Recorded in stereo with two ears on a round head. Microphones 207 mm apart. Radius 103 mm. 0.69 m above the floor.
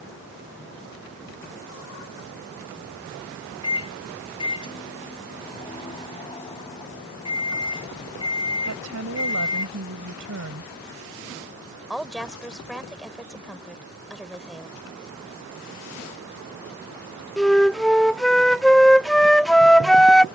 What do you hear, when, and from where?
3.6 s a microwave: 25° left (ahead or behind)
8.7 s a woman speaking: 65° right (ahead or behind)
11.9 s a woman speaking: centre (ahead or behind)
17.4 s a flute: centre (ahead or behind)